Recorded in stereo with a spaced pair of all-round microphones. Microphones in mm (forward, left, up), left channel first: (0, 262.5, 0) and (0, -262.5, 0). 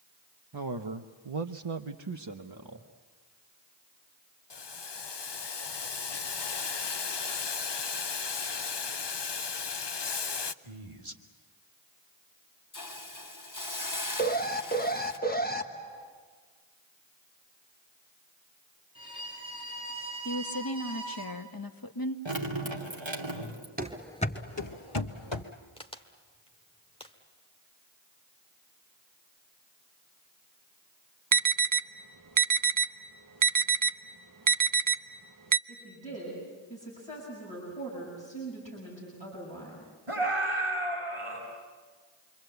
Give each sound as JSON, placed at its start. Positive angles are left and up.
{"t": 0.5, "sound": "a man speaking", "side_deg": -40, "distance_m": 1.0}
{"t": 4.5, "sound": "boiling", "side_deg": 55, "distance_m": 0.6}
{"t": 10.6, "sound": "a man speaking", "side_deg": -80, "distance_m": 2.5}
{"t": 12.7, "sound": "a hiss", "side_deg": 35, "distance_m": 1.1}
{"t": 14.2, "sound": "an alarm", "side_deg": 15, "distance_m": 1.2}
{"t": 18.9, "sound": "a violin", "side_deg": -10, "distance_m": 9.0}
{"t": 20.2, "sound": "a woman speaking", "side_deg": 40, "distance_m": 1.2}
{"t": 22.2, "sound": "dripping", "side_deg": -55, "distance_m": 3.0}
{"t": 23.8, "sound": "running footsteps", "side_deg": -15, "distance_m": 1.0}
{"t": 25.8, "sound": "a crack", "side_deg": 10, "distance_m": 1.5}
{"t": 31.3, "sound": "an alarm", "side_deg": -40, "distance_m": 0.8}
{"t": 35.7, "sound": "a woman speaking", "side_deg": 15, "distance_m": 6.5}
{"t": 40.1, "sound": "a scream", "side_deg": -60, "distance_m": 7.0}